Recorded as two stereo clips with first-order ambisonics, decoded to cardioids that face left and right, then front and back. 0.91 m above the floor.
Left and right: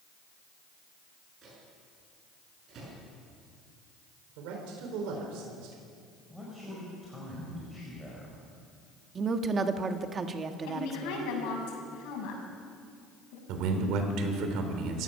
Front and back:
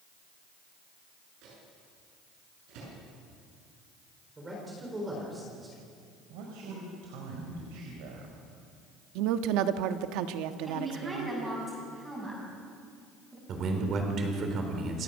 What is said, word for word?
Direct to the letter, Sinister. What sort of time did she have? He moved to another part of the country after that experience. Behind them walked Helma. The wind wept too for company and said,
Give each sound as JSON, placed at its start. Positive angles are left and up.
{"t": 1.4, "sound": "a microwave", "azimuth_deg": -145, "distance_m": 9.0}
{"t": 4.4, "sound": "a man speaking", "azimuth_deg": -105, "distance_m": 4.0}
{"t": 6.3, "sound": "a man speaking", "azimuth_deg": 180, "distance_m": 4.0}
{"t": 9.2, "sound": "a woman speaking", "azimuth_deg": -160, "distance_m": 1.2}
{"t": 10.6, "sound": "a woman speaking", "azimuth_deg": 100, "distance_m": 6.5}
{"t": 13.5, "sound": "a man speaking", "azimuth_deg": -125, "distance_m": 3.5}